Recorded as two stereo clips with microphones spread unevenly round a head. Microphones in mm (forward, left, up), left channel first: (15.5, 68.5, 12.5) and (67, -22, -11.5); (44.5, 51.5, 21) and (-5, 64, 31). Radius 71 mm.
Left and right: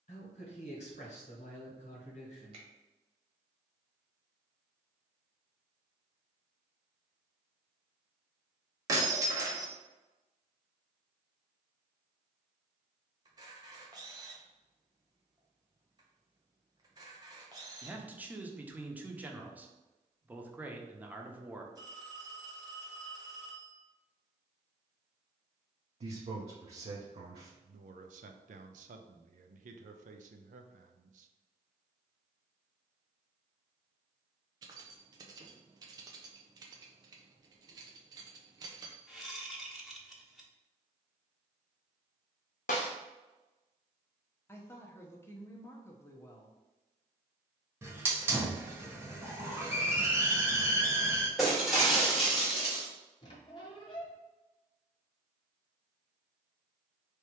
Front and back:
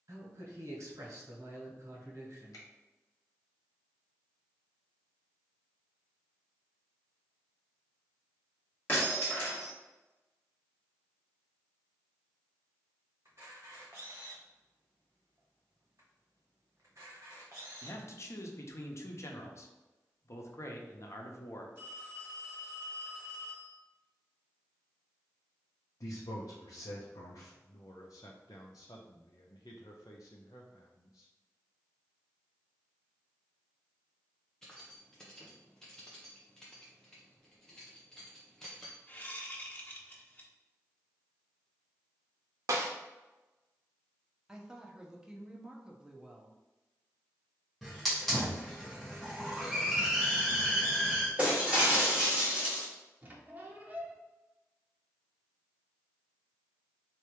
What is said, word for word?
How could he express the violent contradiction? You have to choose between two generals, both great in the art of war. These boats were setting off. Nora sat down suddenly and hid her face in her hands. I thought her looking remarkably well.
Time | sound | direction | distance
0.1 | a man speaking | 150° left | 1.4 m
2.5 | a finger snap | 30° right | 1.3 m
8.9 | breaking glass | 40° right | 1.1 m
13.2 | a camera shutter | 130° right | 0.7 m
17.8 | a man speaking | 20° left | 0.9 m
21.8 | a phone ringing | 130° right | 1.7 m
26.0 | a man speaking | 30° right | 0.7 m
27.6 | a man speaking | 65° right | 0.6 m
34.6 | keys jangling | 105° right | 0.6 m
39.1 | a whoosh | 40° left | 1.1 m
42.7 | a snare drum | 145° left | 1.0 m
44.5 | a woman speaking | 115° left | 0.7 m
47.8 | a hiss | 130° right | 0.9 m
51.4 | breaking glass | 170° right | 1.4 m
53.2 | a squeak | 130° left | 0.9 m